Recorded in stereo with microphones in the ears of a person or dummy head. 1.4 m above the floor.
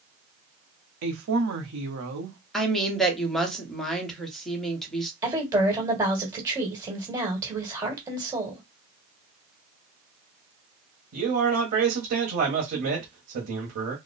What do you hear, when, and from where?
1.0 s a woman speaking: 70° right (ahead or behind), 1.0 m
2.5 s a woman speaking: centre (ahead or behind), 1.1 m
5.2 s a woman speaking: 15° right (ahead or behind), 1.6 m
11.1 s a man speaking: 45° right (ahead or behind), 1.1 m